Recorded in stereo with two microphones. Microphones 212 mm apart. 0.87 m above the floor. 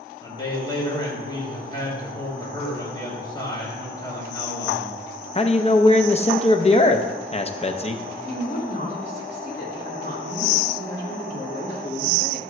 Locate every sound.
0.2 s a man speaking: 20° left (ahead or behind), 3.5 m
5.3 s a man speaking: 30° left (ahead or behind), 0.6 m
8.2 s a woman speaking: 55° left (ahead or behind), 2.5 m